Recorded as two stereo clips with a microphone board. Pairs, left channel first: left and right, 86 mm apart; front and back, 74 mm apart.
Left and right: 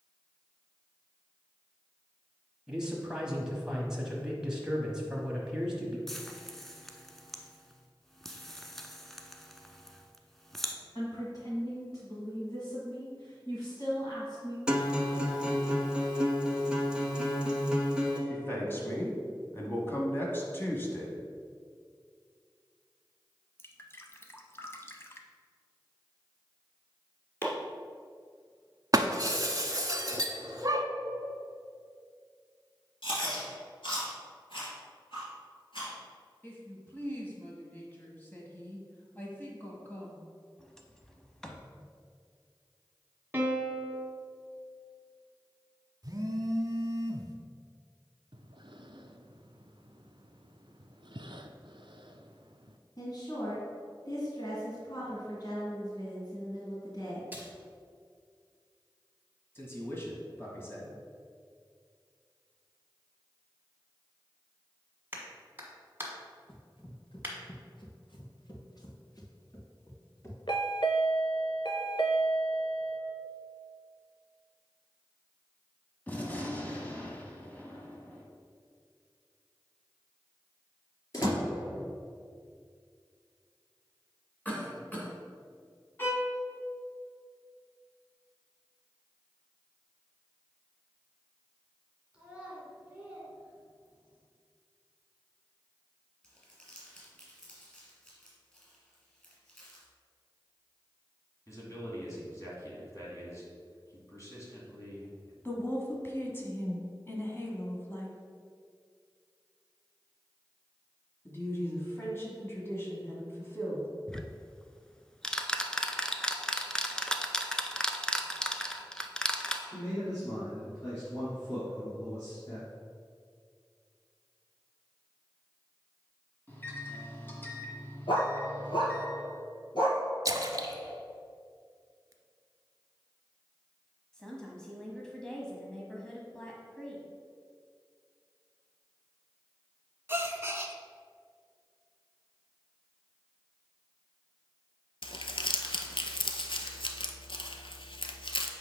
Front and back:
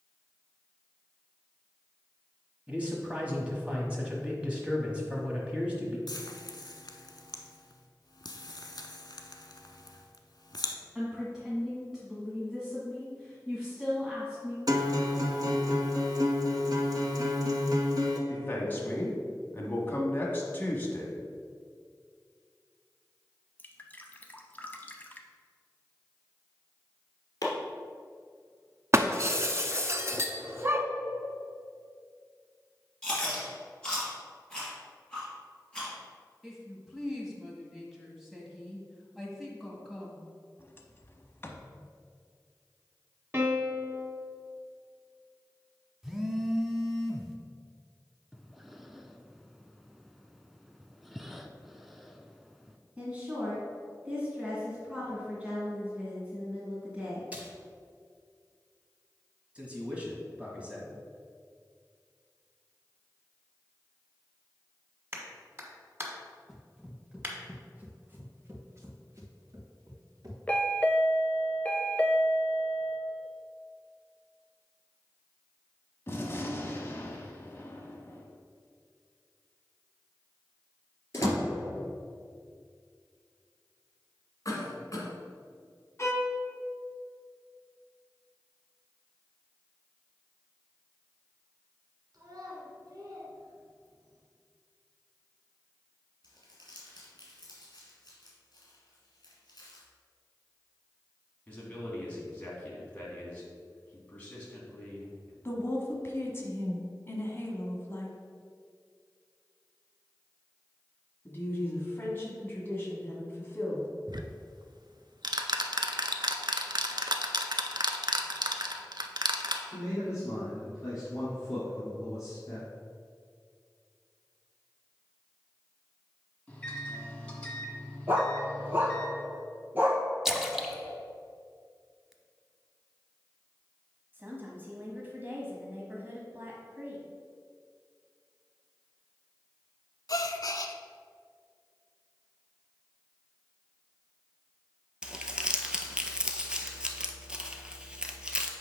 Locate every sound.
2.7 s a man speaking: 150° right, 1.0 m
6.1 s frying: 5° left, 0.7 m
10.9 s a woman speaking: 100° left, 1.5 m
14.7 s a guitar: 165° right, 1.0 m
18.3 s a man speaking: 45° left, 1.3 m
23.6 s dripping: 50° left, 0.7 m
27.4 s chopping: 30° left, 1.7 m
28.9 s breaking glass: 130° right, 0.7 m
33.0 s chewing: 75° left, 2.5 m
36.4 s a woman speaking: 105° left, 1.5 m
40.6 s a sliding door: 15° left, 0.7 m
43.3 s a piano: 140° right, 1.3 m
46.0 s a phone buzzing: 100° right, 0.7 m
48.3 s breathing: 95° right, 0.5 m
53.0 s a woman speaking: 110° left, 2.5 m
57.3 s a splash: 135° right, 1.2 m
59.5 s a man speaking: 120° left, 1.7 m
65.1 s a clap: 140° right, 1.5 m
66.5 s running footsteps: 85° left, 2.0 m; by 70.4 s 150° left, 2.5 m
70.5 s a chime: 70° left, 0.9 m
76.1 s a gunshot: 35° left, 1.1 m
81.1 s a door slam: 45° left, 2.5 m
84.5 s a cough: 25° left, 2 m
86.0 s a violin: 35° left, 1.8 m
92.1 s a child speaking: 165° right, 1.9 m
96.2 s crumpling: 15° left, 2.5 m
101.5 s a man speaking: 60° left, 2 m
105.5 s a woman speaking: 40° left, 1.5 m
111.2 s a woman speaking: 45° left, 1.8 m
114.1 s ticking: 175° left, 0.5 m
119.7 s a man speaking: 45° left, 3 m
126.5 s a microwave: 55° left, 1.2 m
128.1 s a dog barking: 115° left, 1.7 m
130.2 s a splash: 100° right, 0.7 m
134.1 s a woman speaking: 165° left, 1.2 m
140.1 s a gasp: 30° right, 0.6 m
145.0 s crumpling: 105° left, 0.7 m